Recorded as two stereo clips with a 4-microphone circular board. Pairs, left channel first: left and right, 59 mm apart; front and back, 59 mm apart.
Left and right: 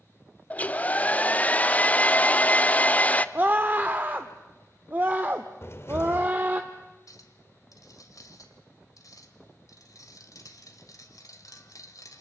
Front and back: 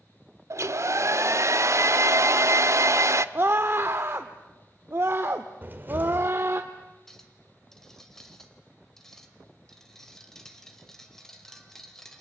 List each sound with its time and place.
0.5 s a hair dryer: 155° left, 0.7 m
3.4 s a scream: 140° right, 1.1 m
5.6 s a cupboard door: 125° left, 1.7 m
7.1 s a clink: 85° left, 2.0 m